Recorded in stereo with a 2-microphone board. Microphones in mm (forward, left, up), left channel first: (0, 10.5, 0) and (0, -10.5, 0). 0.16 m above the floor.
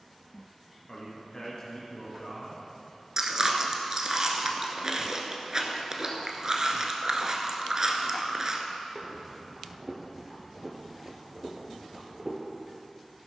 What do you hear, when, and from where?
0.9 s a man speaking: 30° left (ahead or behind), 2.5 m
3.2 s chewing: 35° right (ahead or behind), 1.2 m
8.9 s breathing: 15° right (ahead or behind), 1.9 m